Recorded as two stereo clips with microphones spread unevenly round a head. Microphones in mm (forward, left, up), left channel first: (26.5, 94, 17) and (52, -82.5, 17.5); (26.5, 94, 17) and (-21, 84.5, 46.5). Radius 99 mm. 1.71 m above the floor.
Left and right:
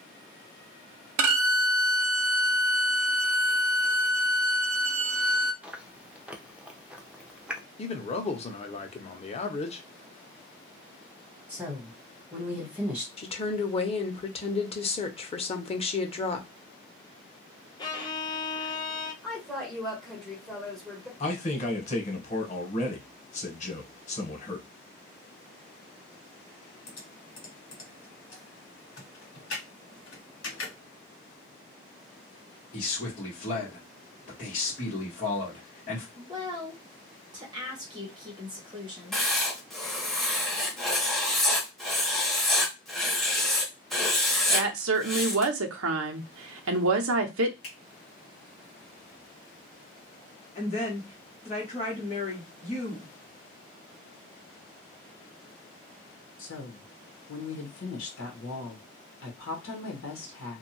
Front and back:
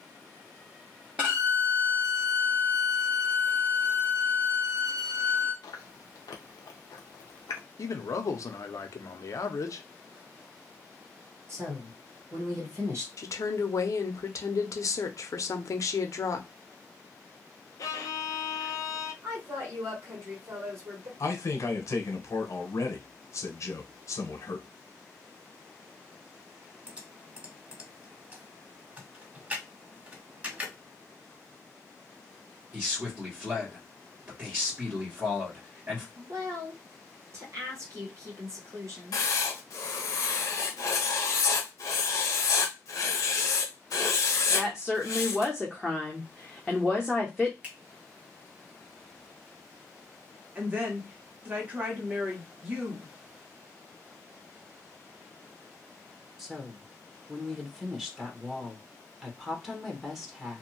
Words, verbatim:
Even Ruggles and I like him on the average. So, when we had finished, she turned away and pretended to search for something she had dropped. I thought you upcountry fellows were... I think I have taken a part already, said Joe, somewhat hurt. He swiftly fled, but they speedily followed, and... Well... to ask you to keep in seclusion. That certainly was a crime. And was I fit? And then, that I tried to marry you. So, when we had finished that wall, I popped on my best hat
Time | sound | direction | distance
1.2 | a violin | 90° right | 0.6 m
5.6 | chewing | straight ahead | 0.5 m
7.8 | a man speaking | 45° left | 0.7 m
11.5 | a woman speaking | 165° right | 1.5 m
13.2 | a woman speaking | 40° left | 0.7 m
17.8 | a violin | 40° left | 0.6 m
19.2 | a woman speaking | 175° right | 1.5 m
21.2 | a man speaking | 50° left | 1.2 m
26.9 | typing on a keyboard | 130° left | 1.5 m
32.7 | a man speaking | 155° left | 1.3 m
36.1 | a woman speaking | 155° right | 1.0 m
39.1 | writing | 10° left | 0.9 m
44.5 | a woman speaking | 90° right | 0.7 m
47.6 | a finger snap | 155° left | 1.0 m
50.5 | a woman speaking | 155° left | 1.3 m
56.4 | a woman speaking | 125° left | 1.1 m